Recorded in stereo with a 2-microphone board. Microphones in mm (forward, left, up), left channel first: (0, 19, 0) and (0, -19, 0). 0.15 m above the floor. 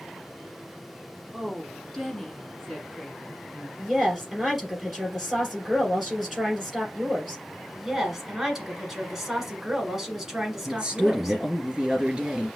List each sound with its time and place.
1.3 s a woman speaking: centre (ahead or behind), 2 m; by 3.7 s 30° left (ahead or behind), 2 m
3.8 s a woman speaking: centre (ahead or behind), 3 m
7.8 s a woman speaking: 10° right (ahead or behind), 1.4 m
10.7 s a woman speaking: 20° right (ahead or behind), 3 m